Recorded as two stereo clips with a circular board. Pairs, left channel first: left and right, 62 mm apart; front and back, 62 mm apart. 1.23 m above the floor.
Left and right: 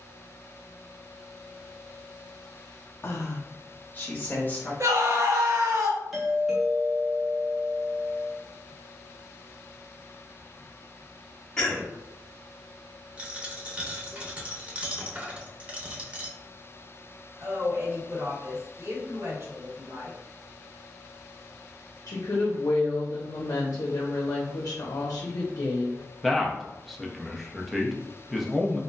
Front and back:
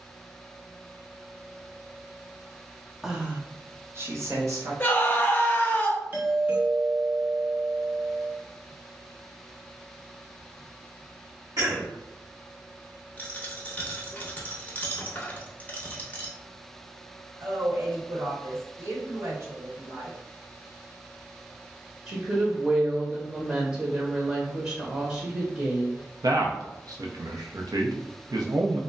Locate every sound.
3.0 s a woman speaking: 100° left, 0.6 m; by 4.7 s 150° left, 1.2 m
4.8 s a scream: 60° right, 0.7 m
6.1 s a doorbell: 175° right, 0.8 m
11.6 s a cough: 165° left, 0.9 m
13.2 s a dropped coin: 40° right, 0.6 m
17.4 s a woman speaking: 135° right, 1.3 m
22.1 s a woman speaking: 110° left, 0.7 m
26.2 s a man speaking: straight behind, 0.6 m